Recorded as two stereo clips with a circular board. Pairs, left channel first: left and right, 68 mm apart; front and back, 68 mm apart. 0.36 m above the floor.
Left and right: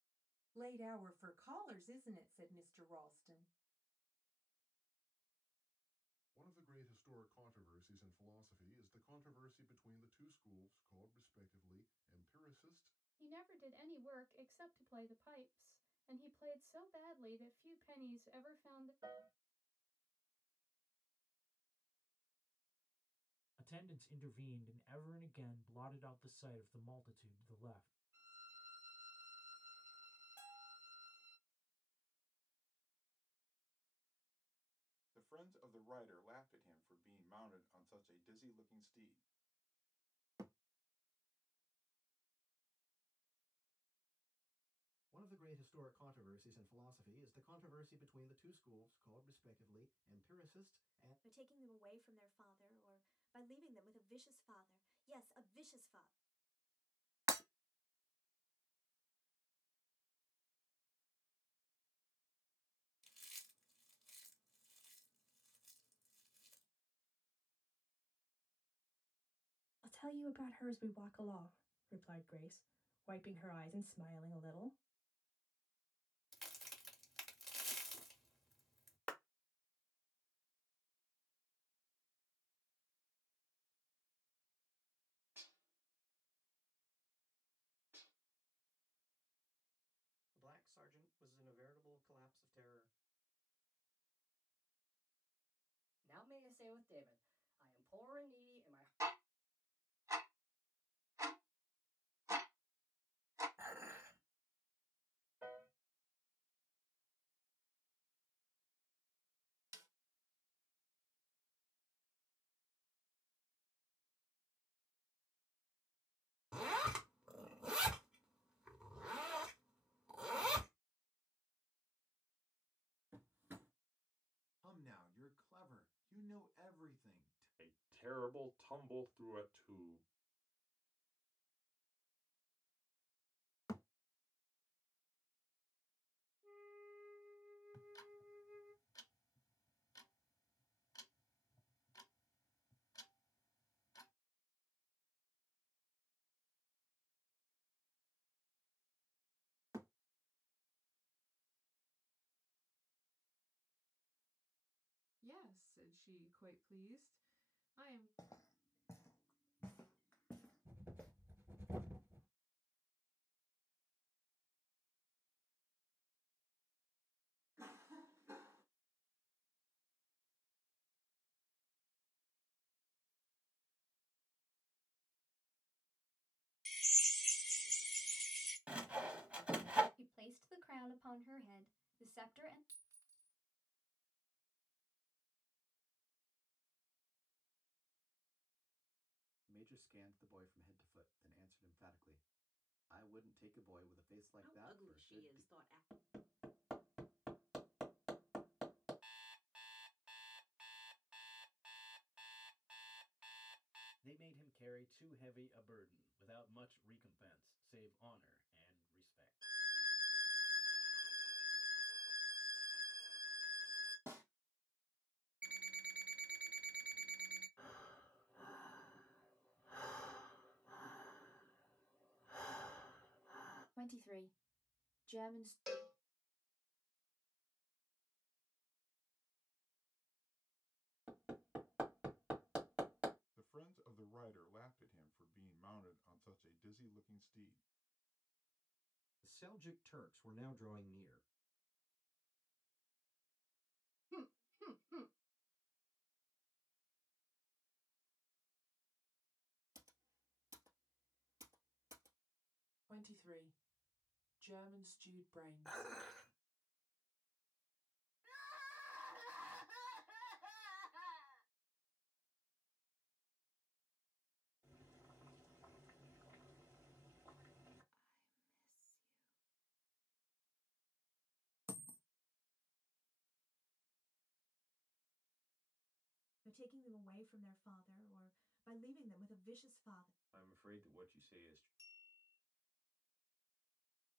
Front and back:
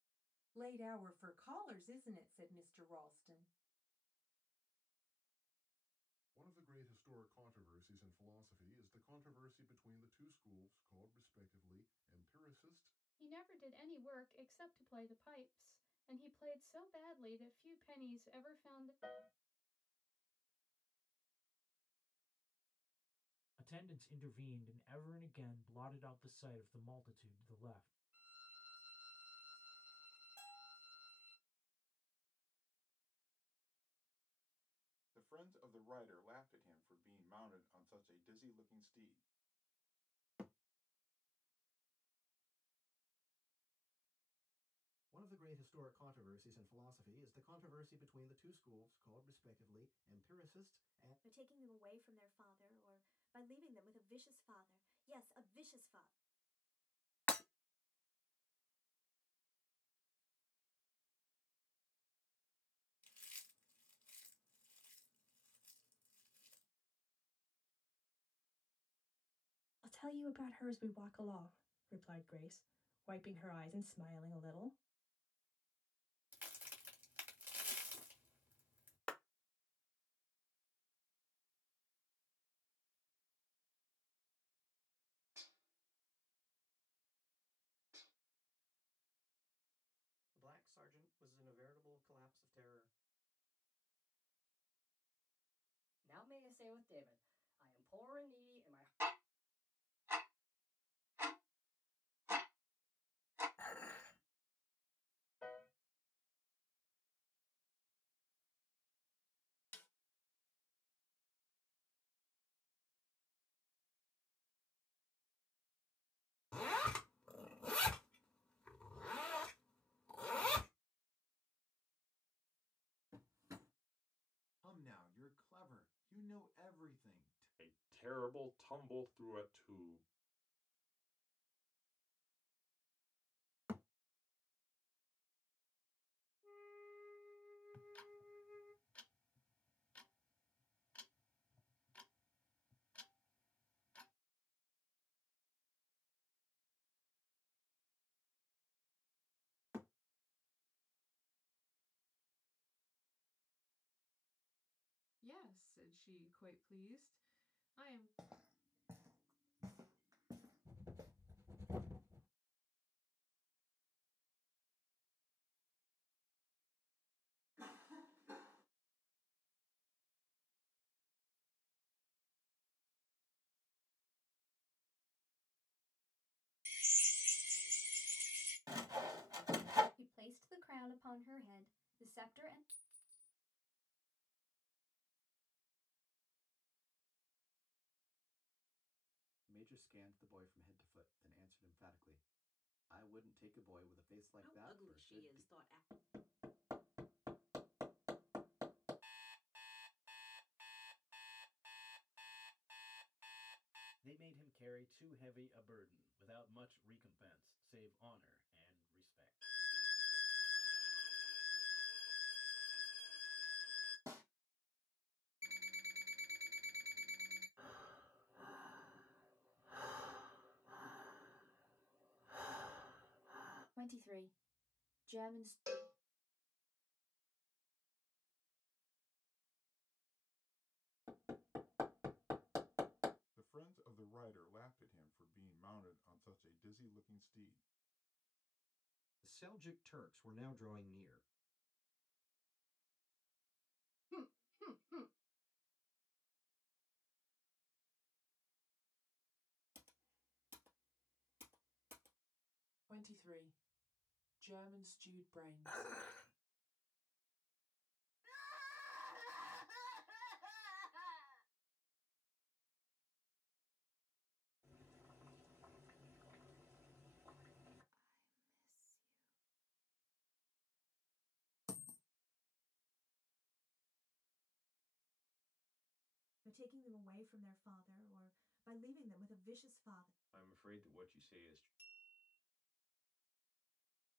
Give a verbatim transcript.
"Late hour for callers, isn't it?" said Mister Ralston. One of the great historic controversies in philosophy is the controversy between the two schools called, respectively, empiricist. He never did any work except to play the pipes, and he played so badly that few pennies ever found the... Attendants intervened and ever and again blotted out the sight of the multitude to the left. The friends of the rider laughed at him for being mounted on such a dizzy-looking steed. One of the great historic controversies in philosophy is the controversy between the two schools called, respectively, empiricist and... By taking them away from their father, or by leaving them with a vicious father. Yes, a vicious father. "I'll tell you about her as we walk along," replied Grace, wiping her eyes and smiling a little. The black sergeant was in a veritable collapse of terror. "Now may I say with David, I am poor and needy, and my... Come now, you're clever. You know everything." A terrible tumble through a tube. "Yes," said she, quite pleased. "I am..." He placed the crown upon her head, the scepter and... The Major scanned the boy from head to foot, then answered emphatically, "I wouldn't take a boy with a face like How that ugly for she is, thought Apple. They made him carry too heavy a burden, without much recompense, save honor and respect." twenty-three. Germans... The friends of the rider laughed at him for being mounted on such a dizzy-looking steed. The Seljuk Turks were now drawing near. twenty-three. German stewed brains. By taking them away from their father, or by leaving them with a vicious father. I'm afraid that what you say is true.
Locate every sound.
0.6 s a woman speaking: 125° right, 1.7 m
6.3 s a man speaking: 155° right, 2.5 m
13.2 s a woman speaking: 75° right, 1.3 m
19.0 s a piano: 95° right, 0.8 m
23.6 s a man speaking: 50° left, 1.0 m
28.1 s a violin: 125° right, 0.9 m
30.4 s a bell: 140° right, 1.5 m
35.1 s a man speaking: 175° right, 1.4 m
40.4 s a thud: 110° right, 0.6 m
45.1 s a man speaking: 150° right, 2.5 m
51.2 s a woman speaking: 165° right, 0.9 m
57.3 s breaking glass: 65° right, 1.1 m
63.0 s chewing: straight ahead, 1.0 m
69.8 s a woman speaking: 70° left, 0.9 m
76.3 s a crack: 175° left, 1.1 m
79.1 s a clap: 45° left, 0.7 m
85.3 s dishes clattering: 145° right, 1.6 m
90.3 s a man speaking: 160° right, 1.7 m
96.0 s a man speaking: 140° right, 2.0 m
99.0 s ticking: 130° right, 0.8 m
103.6 s dishes clattering: 50° right, 0.9 m
105.4 s a piano: 75° right, 1.3 m
109.7 s a snare drum: 60° right, 0.7 m
116.5 s a zipper: 45° right, 0.8 m
123.1 s a drawer: 150° right, 1.5 m
124.6 s a man speaking: 25° right, 1.4 m
127.6 s a man speaking: 110° right, 0.8 m
133.7 s a thud: 125° left, 0.5 m
136.4 s a flute: 95° right, 0.9 m
137.7 s ticking: 65° left, 0.6 m
149.7 s a thud: 125° right, 1.0 m
155.2 s a woman speaking: 75° right, 2.0 m
158.2 s footsteps: 95° left, 0.6 m; by 161.1 s 160° left, 1.8 m
160.7 s breathing: 150° right, 2 m
167.6 s a cough: 130° right, 1.9 m
176.7 s a drill: 175° left, 0.7 m
178.7 s sawing: 160° right, 0.7 m
180.0 s a woman speaking: 165° right, 1.8 m
182.7 s a clink: 120° right, 1.5 m
189.5 s a man speaking: 140° right, 2 m
194.4 s a woman speaking: 80° right, 0.9 m
195.9 s hammering: straight behind, 2.0 m
199.0 s an alarm clock: 150° right, 0.7 m
204.0 s a man speaking: 135° left, 1.1 m
209.4 s a violin: 80° right, 1.2 m
214.1 s a snare drum: 145° right, 2 m
215.4 s an alarm clock: 160° right, 1.6 m
217.6 s breathing: 145° left, 1.2 m
223.8 s a woman speaking: 155° left, 2.0 m
225.7 s a cowbell: 175° right, 1.7 m
231.1 s hammering: 160° right, 1.7 m
233.4 s a man speaking: 25° left, 1.0 m
239.2 s a man speaking: 65° left, 1.0 m
244.1 s laughter: 130° right, 1.3 m
249.8 s typing on a keyboard: 130° right, 1.2 m
252.9 s a woman speaking: 150° right, 2 m
255.7 s dishes clattering: 10° left, 0.7 m
258.2 s crying: 145° right, 1.9 m
264.6 s boiling: 145° right, 2 m
267.9 s whispering: 160° left, 1.7 m
271.7 s a dropped coin: 150° right, 0.6 m
276.4 s a woman speaking: 145° left, 1.2 m
280.3 s a man speaking: 115° right, 1.3 m
281.8 s a clink: 130° right, 1.8 m